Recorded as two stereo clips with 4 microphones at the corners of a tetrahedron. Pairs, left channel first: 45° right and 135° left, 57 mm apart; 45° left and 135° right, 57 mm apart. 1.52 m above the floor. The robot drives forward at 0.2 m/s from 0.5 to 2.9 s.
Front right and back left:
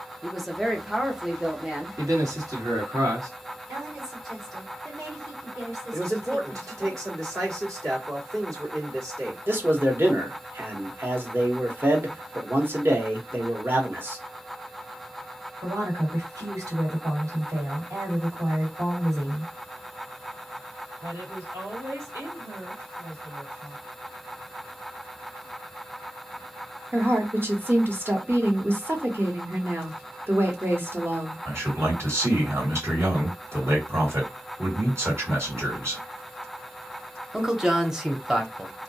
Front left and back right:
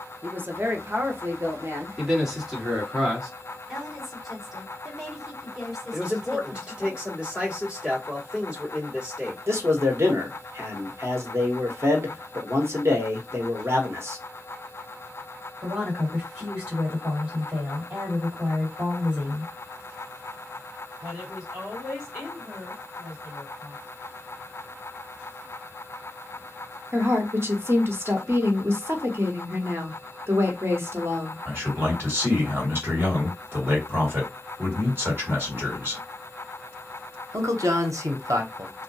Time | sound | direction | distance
0.2 | a woman speaking | 135° right | 0.5 m
2.0 | a man speaking | 140° left | 1.2 m
3.7 | a woman speaking | 140° left | 1.7 m
5.9 | a man speaking | 150° left | 1.5 m
9.5 | a man speaking | 175° right | 0.9 m
15.6 | a woman speaking | 150° left | 1.8 m
21.0 | a woman speaking | 145° left | 1.8 m
26.9 | a woman speaking | straight behind | 0.8 m
31.4 | a man speaking | 175° left | 1.4 m
37.3 | a man speaking | 145° right | 0.6 m